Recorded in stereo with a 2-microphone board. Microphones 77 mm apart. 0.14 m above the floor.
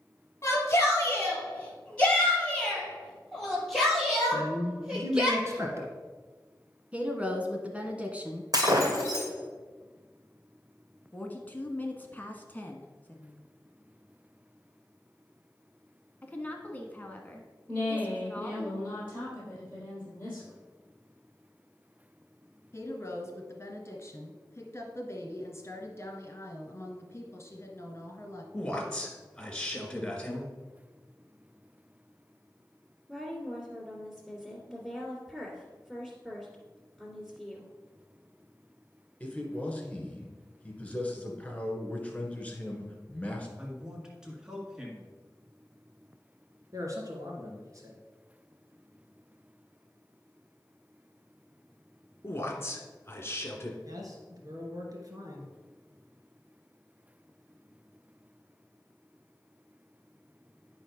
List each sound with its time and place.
0.4 s a shout: 30° left (ahead or behind), 3.5 m; by 5.3 s 5° right (ahead or behind), 5 m
4.3 s a man speaking: 40° right (ahead or behind), 1.7 m
6.9 s a woman speaking: 15° right (ahead or behind), 1.3 m
8.5 s breaking glass: 55° right (ahead or behind), 2 m
11.1 s a woman speaking: 20° left (ahead or behind), 1.1 m
16.2 s a woman speaking: 20° left (ahead or behind), 1.1 m
17.7 s a woman speaking: 25° left (ahead or behind), 4 m
22.7 s a woman speaking: 35° left (ahead or behind), 1.5 m
28.5 s a man speaking: 10° left (ahead or behind), 2.0 m
33.1 s a woman speaking: centre (ahead or behind), 2 m
39.2 s a man speaking: 15° left (ahead or behind), 1.7 m
43.6 s a man speaking: 10° right (ahead or behind), 1.9 m
46.7 s a man speaking: 45° right (ahead or behind), 2.5 m
52.2 s a man speaking: 30° left (ahead or behind), 1.6 m
53.8 s a man speaking: 50° right (ahead or behind), 2.5 m